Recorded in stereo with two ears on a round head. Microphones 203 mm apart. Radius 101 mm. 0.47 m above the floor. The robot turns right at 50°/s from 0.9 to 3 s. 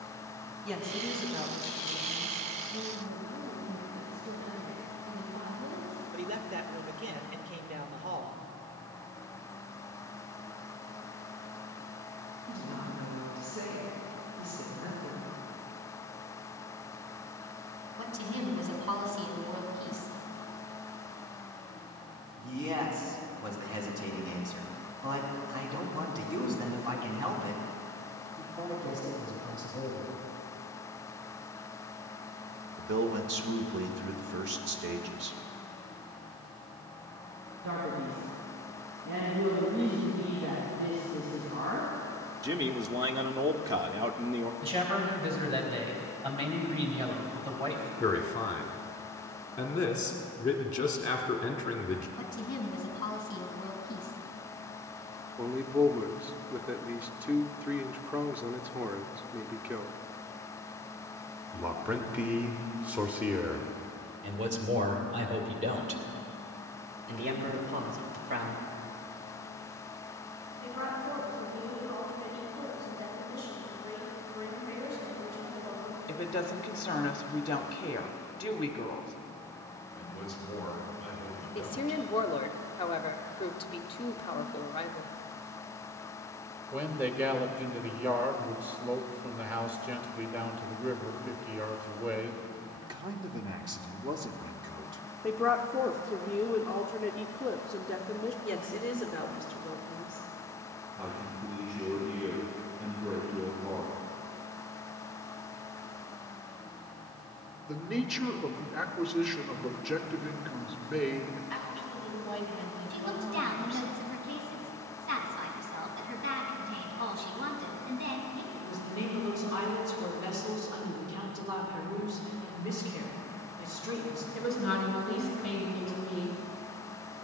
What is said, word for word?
Yes, it is about manipulation. When the room stood empty in five minutes, But he left that room again and came down the hall. He did not know what to say. He said nothing. What to him was a policy of world peace? Yes, was the hesitating answer. But I don't want to use them if I can help it. He fought against it as a possibility. The bill went smoothly through the first stages. Doctor Beast, and will the reason be that this is his arm? Jimmy was lying on an old cot out in the... Or the chaperone visitor that day, a man in green and yellow, with a white... Very fine. And this, written just after entering the... What to him was a policy of world peace? Only bullmoose, with at least two three-inch prongs on its horns, may be killed. L'apprenti sorcier. And what's more, I hope you don't. And the Emperor paused, frowning. They brought forth the new and alternate templates and definitions of great brain bears and original development. If it doesn't concern us, we don't care. Do we, girls? And what's more, I hope you don't. The Syrian warlord, however, proved to be too powerful a rival. When they galloped into the yard, which sloped from the house gently down to the river fifty yards away. Kind of an accident, wasn't it, Raincoat? They brought forth to view an alternate eclipse and definition. Yes, it is about Mister Wilkins. I can please your ear and break your heart. The nature of the acquisition of objective incomes may... Actual enlightenment is... She looked down the notes of her cases, satisfied herself that her bag contained all she wanted, and then... It was the name of those islands where vessels under the Count de la Pérouse had miscarried. My street was... It was not in the least painful to me.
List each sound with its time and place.
0.6 s a woman speaking: 175° left, 3.5 m; by 2.5 s 105° right, 3.5 m
2.7 s a woman speaking: 65° right (ahead or behind), 2.5 m; by 6.0 s 60° right (ahead or behind), 2.5 m
6.1 s a man speaking: 35° right (ahead or behind), 1.1 m
12.5 s a woman speaking: 25° right (ahead or behind), 6 m
18.0 s a woman speaking: 30° right (ahead or behind), 3.5 m
22.4 s a man speaking: 20° right (ahead or behind), 4 m
28.4 s a man speaking: 20° right (ahead or behind), 3.5 m
32.8 s a man speaking: 50° right (ahead or behind), 1.1 m
37.6 s a man speaking: 45° right (ahead or behind), 3 m
42.4 s a man speaking: 15° right (ahead or behind), 0.8 m
44.6 s a man speaking: 25° right (ahead or behind), 3 m
48.0 s a man speaking: 15° left (ahead or behind), 1.3 m
52.2 s a woman speaking: 20° left (ahead or behind), 3 m
55.4 s a man speaking: 10° right (ahead or behind), 0.7 m
61.5 s a man speaking: 10° right (ahead or behind), 1.1 m
64.2 s a man speaking: 30° right (ahead or behind), 2 m
67.1 s a man speaking: 40° right (ahead or behind), 2.5 m
70.6 s a woman speaking: 25° right (ahead or behind), 3 m
76.1 s a woman speaking: 20° left (ahead or behind), 0.9 m
80.0 s a man speaking: centre (ahead or behind), 5 m
81.5 s a woman speaking: 25° left (ahead or behind), 0.7 m
86.7 s a man speaking: 10° right (ahead or behind), 1.3 m
92.7 s a man speaking: 20° right (ahead or behind), 0.9 m
95.2 s a woman speaking: 5° left (ahead or behind), 0.8 m
98.4 s a woman speaking: 5° left (ahead or behind), 1.4 m
101.0 s a man speaking: 15° right (ahead or behind), 5 m
107.7 s a man speaking: centre (ahead or behind), 1.1 m
111.5 s a woman speaking: centre (ahead or behind), 4 m
112.9 s a woman speaking: 45° right (ahead or behind), 3 m
118.5 s a woman speaking: 15° right (ahead or behind), 5.5 m
124.3 s a woman speaking: centre (ahead or behind), 6.5 m